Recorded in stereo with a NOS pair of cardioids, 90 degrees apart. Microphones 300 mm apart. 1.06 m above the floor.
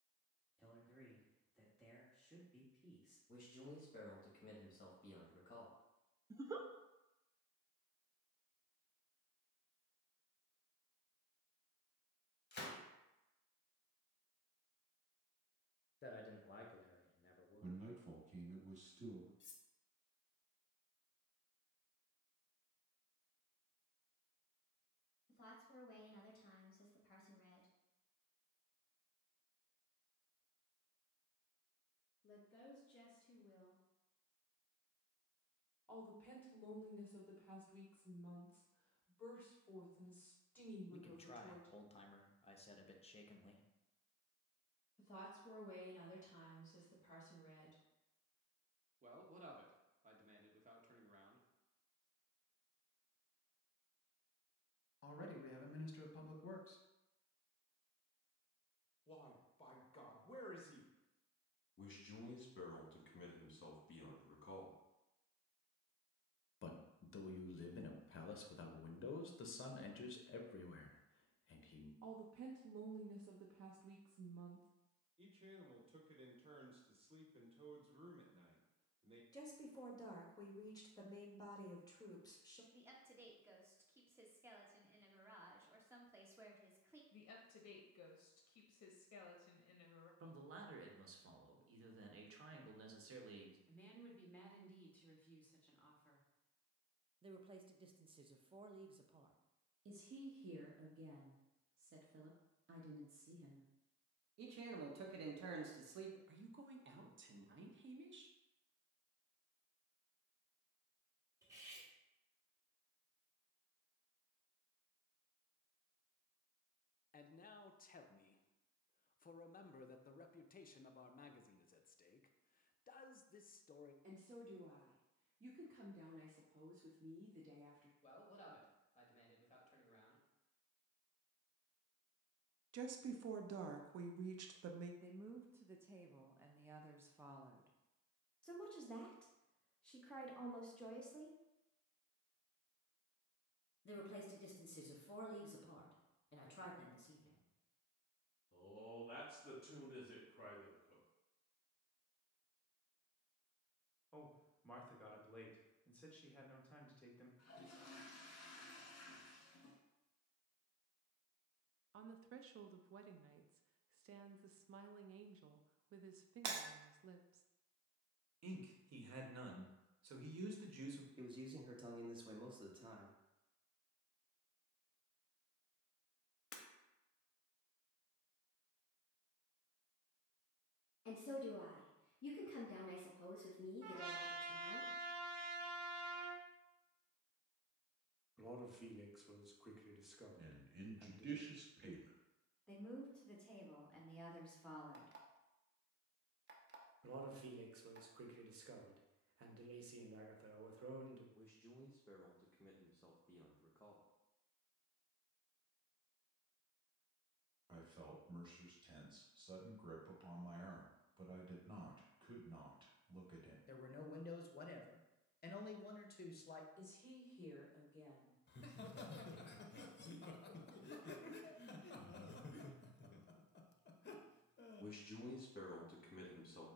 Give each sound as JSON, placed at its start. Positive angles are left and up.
{"t": 0.6, "sound": "a man speaking", "azimuth_deg": 0, "distance_m": 1.2}
{"t": 3.3, "sound": "a man speaking", "azimuth_deg": 30, "distance_m": 1.4}
{"t": 6.3, "sound": "a giggle", "azimuth_deg": -10, "distance_m": 0.6}
{"t": 12.5, "sound": "a gunshot", "azimuth_deg": 35, "distance_m": 1.3}
{"t": 16.0, "sound": "a man speaking", "azimuth_deg": 35, "distance_m": 0.6}
{"t": 17.6, "sound": "a man speaking", "azimuth_deg": -25, "distance_m": 1.4}
{"t": 19.4, "sound": "cutlery clinking", "azimuth_deg": 40, "distance_m": 0.6}
{"t": 25.3, "sound": "a woman speaking", "azimuth_deg": 30, "distance_m": 1.2}
{"t": 32.2, "sound": "a woman speaking", "azimuth_deg": 40, "distance_m": 2.0}
{"t": 35.9, "sound": "a woman speaking", "azimuth_deg": 5, "distance_m": 2.0}
{"t": 40.9, "sound": "a man speaking", "azimuth_deg": 20, "distance_m": 0.7}
{"t": 45.0, "sound": "a woman speaking", "azimuth_deg": 25, "distance_m": 1.4}
{"t": 49.0, "sound": "a man speaking", "azimuth_deg": -25, "distance_m": 1.0}
{"t": 55.0, "sound": "a man speaking", "azimuth_deg": 50, "distance_m": 1.0}
{"t": 59.1, "sound": "a man speaking", "azimuth_deg": 20, "distance_m": 1.1}
{"t": 61.8, "sound": "a man speaking", "azimuth_deg": 40, "distance_m": 1.4}
{"t": 66.6, "sound": "a man speaking", "azimuth_deg": 45, "distance_m": 0.7}
{"t": 72.0, "sound": "a woman speaking", "azimuth_deg": -55, "distance_m": 0.7}
{"t": 75.2, "sound": "a man speaking", "azimuth_deg": -20, "distance_m": 1.2}
{"t": 79.3, "sound": "a woman speaking", "azimuth_deg": 10, "distance_m": 1.3}
{"t": 82.7, "sound": "a woman speaking", "azimuth_deg": -10, "distance_m": 1.1}
{"t": 87.1, "sound": "a woman speaking", "azimuth_deg": 60, "distance_m": 0.7}
{"t": 90.2, "sound": "a man speaking", "azimuth_deg": -50, "distance_m": 1.0}
{"t": 93.7, "sound": "a woman speaking", "azimuth_deg": 5, "distance_m": 1.3}
{"t": 97.2, "sound": "a woman speaking", "azimuth_deg": -20, "distance_m": 0.6}
{"t": 99.8, "sound": "a woman speaking", "azimuth_deg": -45, "distance_m": 0.8}
{"t": 104.4, "sound": "a man speaking", "azimuth_deg": -65, "distance_m": 0.8}
{"t": 106.3, "sound": "a woman speaking", "azimuth_deg": -40, "distance_m": 0.8}
{"t": 111.4, "sound": "cutlery clinking", "azimuth_deg": -10, "distance_m": 1.2}
{"t": 117.1, "sound": "a man speaking", "azimuth_deg": 30, "distance_m": 0.5}
{"t": 124.0, "sound": "a woman speaking", "azimuth_deg": -25, "distance_m": 1.0}
{"t": 128.0, "sound": "a man speaking", "azimuth_deg": 25, "distance_m": 1.4}
{"t": 132.7, "sound": "a woman speaking", "azimuth_deg": -55, "distance_m": 0.7}
{"t": 135.0, "sound": "a woman speaking", "azimuth_deg": -10, "distance_m": 0.5}
{"t": 138.4, "sound": "a woman speaking", "azimuth_deg": 5, "distance_m": 1.2}
{"t": 143.8, "sound": "a woman speaking", "azimuth_deg": 35, "distance_m": 1.8}
{"t": 148.5, "sound": "a man speaking", "azimuth_deg": 30, "distance_m": 1.6}
{"t": 154.1, "sound": "a man speaking", "azimuth_deg": 5, "distance_m": 1.2}
{"t": 157.4, "sound": "a toilet flushing", "azimuth_deg": 55, "distance_m": 1.0}
{"t": 161.9, "sound": "a woman speaking", "azimuth_deg": -50, "distance_m": 0.6}
{"t": 166.4, "sound": "breaking glass", "azimuth_deg": -65, "distance_m": 0.9}
{"t": 168.4, "sound": "a man speaking", "azimuth_deg": -60, "distance_m": 1.0}
{"t": 171.2, "sound": "a man speaking", "azimuth_deg": -15, "distance_m": 1.0}
{"t": 176.5, "sound": "breaking glass", "azimuth_deg": 50, "distance_m": 0.8}
{"t": 181.1, "sound": "a woman speaking", "azimuth_deg": 45, "distance_m": 1.5}
{"t": 183.8, "sound": "a trumpet", "azimuth_deg": -60, "distance_m": 1.2}
{"t": 188.4, "sound": "a man speaking", "azimuth_deg": 0, "distance_m": 1.0}
{"t": 190.4, "sound": "a man speaking", "azimuth_deg": -35, "distance_m": 1.3}
{"t": 192.7, "sound": "a woman speaking", "azimuth_deg": 5, "distance_m": 1.4}
{"t": 194.9, "sound": "an alarm clock", "azimuth_deg": -40, "distance_m": 0.8}
{"t": 197.0, "sound": "a man speaking", "azimuth_deg": -50, "distance_m": 1.0}
{"t": 201.3, "sound": "a man speaking", "azimuth_deg": 5, "distance_m": 0.7}
{"t": 207.7, "sound": "a man speaking", "azimuth_deg": -15, "distance_m": 1.5}
{"t": 213.7, "sound": "a man speaking", "azimuth_deg": 35, "distance_m": 0.8}
{"t": 216.8, "sound": "a woman speaking", "azimuth_deg": 10, "distance_m": 2.0}
{"t": 218.5, "sound": "laughter", "azimuth_deg": 35, "distance_m": 0.8}
{"t": 224.8, "sound": "a man speaking", "azimuth_deg": 30, "distance_m": 1.7}